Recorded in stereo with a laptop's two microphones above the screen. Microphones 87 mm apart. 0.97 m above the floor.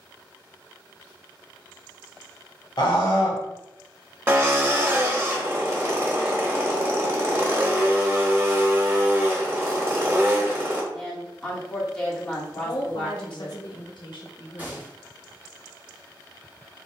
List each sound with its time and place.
2.8 s a scream: 60° left (ahead or behind), 1.6 m
4.3 s a drill: 25° right (ahead or behind), 0.7 m
10.9 s a woman speaking: 10° left (ahead or behind), 2 m
12.6 s a woman speaking: 65° left (ahead or behind), 1.1 m
14.6 s a gunshot: 20° right (ahead or behind), 1.9 m